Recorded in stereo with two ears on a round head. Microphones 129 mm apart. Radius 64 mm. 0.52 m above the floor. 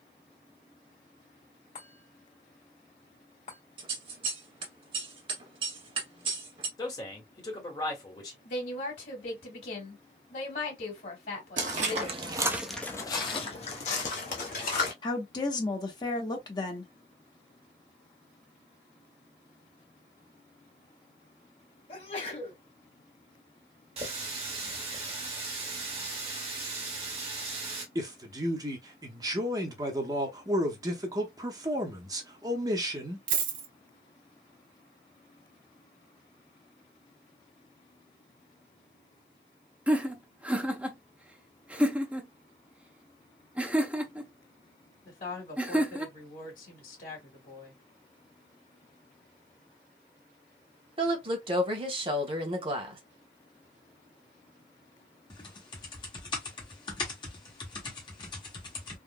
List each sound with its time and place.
1.8 s a chime: 55° left (ahead or behind), 1.7 m
3.8 s scissors: 40° right (ahead or behind), 1.1 m
6.8 s a man speaking: 25° left (ahead or behind), 1.3 m
8.4 s a woman speaking: 60° left (ahead or behind), 2 m
11.6 s footsteps: 60° right (ahead or behind), 1.1 m; by 14.9 s 65° left (ahead or behind), 2 m
15.0 s a woman speaking: 30° left (ahead or behind), 0.8 m
21.9 s a sneeze: 45° left (ahead or behind), 1.7 m
24.0 s a running tap: 40° right (ahead or behind), 1.3 m
27.9 s a man speaking: 25° right (ahead or behind), 0.8 m
33.3 s a dropped coin: 65° right (ahead or behind), 1.1 m
39.9 s laughter: 10° right (ahead or behind), 0.6 m
45.0 s a woman speaking: 60° left (ahead or behind), 2 m
51.0 s a woman speaking: 35° right (ahead or behind), 1.1 m
55.3 s typing on a keyboard: 35° left (ahead or behind), 1.3 m